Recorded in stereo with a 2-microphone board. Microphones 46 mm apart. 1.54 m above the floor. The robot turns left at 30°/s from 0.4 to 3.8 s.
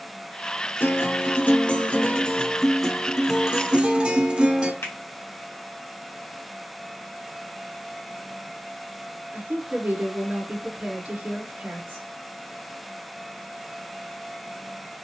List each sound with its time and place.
0.8 s a guitar: 65° left, 0.8 m; by 4.7 s 25° right, 0.8 m
4.8 s a finger snap: 85° left, 1.5 m
9.3 s a woman speaking: 55° right (ahead or behind), 1.6 m